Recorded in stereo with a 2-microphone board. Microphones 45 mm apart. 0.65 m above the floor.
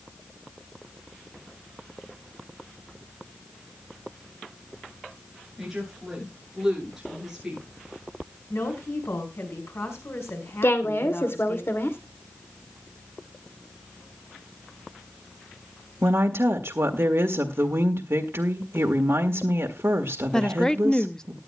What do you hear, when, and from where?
5.6 s a woman speaking: 10° right (ahead or behind), 7.5 m
8.5 s a woman speaking: 70° left (ahead or behind), 5.5 m
10.6 s a woman speaking: 60° left (ahead or behind), 2 m
16.0 s a woman speaking: 70° right (ahead or behind), 1.7 m
20.3 s a woman speaking: 15° left (ahead or behind), 0.6 m